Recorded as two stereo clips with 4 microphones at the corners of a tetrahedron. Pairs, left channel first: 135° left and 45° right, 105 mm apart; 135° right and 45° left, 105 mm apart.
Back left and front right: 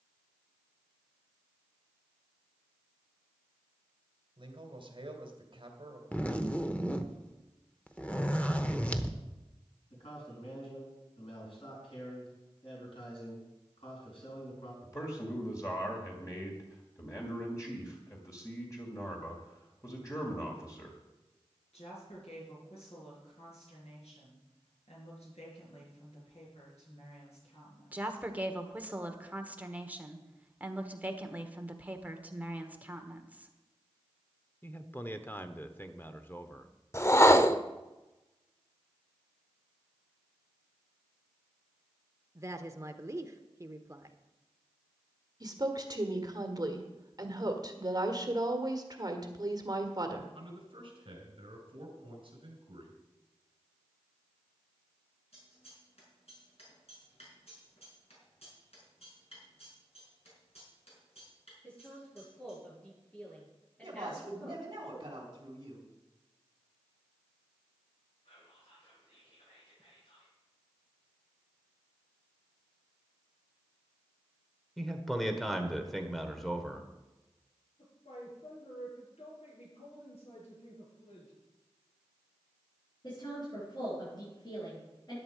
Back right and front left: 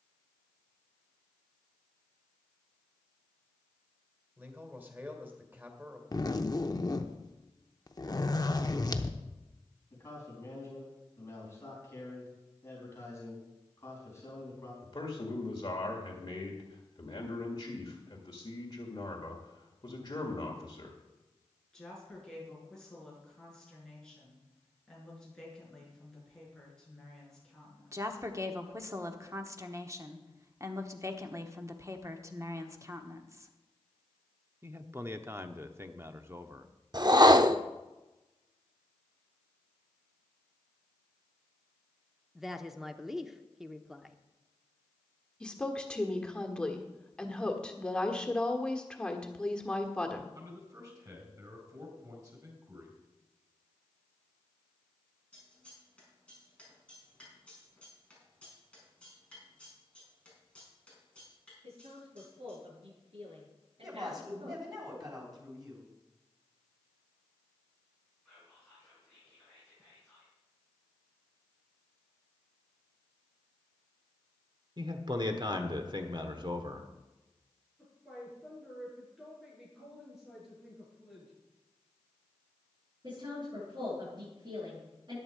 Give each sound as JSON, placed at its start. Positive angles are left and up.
{"t": 4.4, "sound": "a man speaking", "azimuth_deg": -25, "distance_m": 2.0}
{"t": 6.1, "sound": "a zipper", "azimuth_deg": -155, "distance_m": 0.8}
{"t": 9.9, "sound": "a man speaking", "azimuth_deg": 165, "distance_m": 4.5}
{"t": 14.8, "sound": "a man speaking", "azimuth_deg": -175, "distance_m": 2.0}
{"t": 21.7, "sound": "a woman speaking", "azimuth_deg": 145, "distance_m": 6.0}
{"t": 27.9, "sound": "a woman speaking", "azimuth_deg": 15, "distance_m": 1.2}
{"t": 34.6, "sound": "a man speaking", "azimuth_deg": 85, "distance_m": 0.8}
{"t": 36.9, "sound": "a whoosh", "azimuth_deg": 80, "distance_m": 0.6}
{"t": 42.4, "sound": "a woman speaking", "azimuth_deg": -35, "distance_m": 0.8}
{"t": 45.4, "sound": "a woman speaking", "azimuth_deg": -55, "distance_m": 1.5}
{"t": 50.4, "sound": "a man speaking", "azimuth_deg": -10, "distance_m": 4.5}
{"t": 55.3, "sound": "scissors", "azimuth_deg": 145, "distance_m": 5.5}
{"t": 61.6, "sound": "a woman speaking", "azimuth_deg": 60, "distance_m": 7.0}
{"t": 63.8, "sound": "a woman speaking", "azimuth_deg": 0, "distance_m": 3.5}
{"t": 68.2, "sound": "whispering", "azimuth_deg": 140, "distance_m": 5.5}
{"t": 74.8, "sound": "a man speaking", "azimuth_deg": 45, "distance_m": 1.5}
{"t": 77.8, "sound": "a woman speaking", "azimuth_deg": 135, "distance_m": 8.0}
{"t": 83.0, "sound": "a woman speaking", "azimuth_deg": 90, "distance_m": 7.5}